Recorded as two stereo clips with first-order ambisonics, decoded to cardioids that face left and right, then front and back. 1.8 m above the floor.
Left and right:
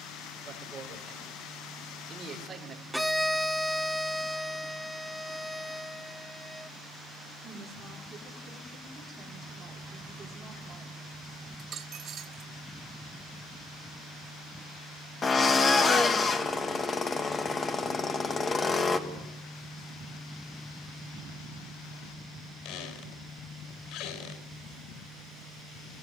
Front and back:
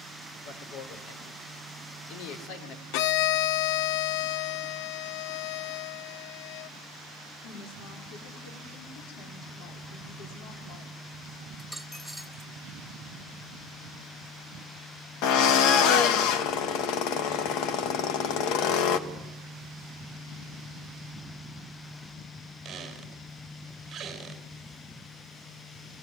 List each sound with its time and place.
0.5 s a man speaking: 20° right, 5.5 m
2.9 s a violin: 5° right, 0.7 m
7.4 s a woman speaking: 15° right, 6 m
11.6 s a dropped coin: 80° right, 1.5 m
15.2 s a drill: 20° left, 1.7 m
22.6 s a squeak: 115° left, 5 m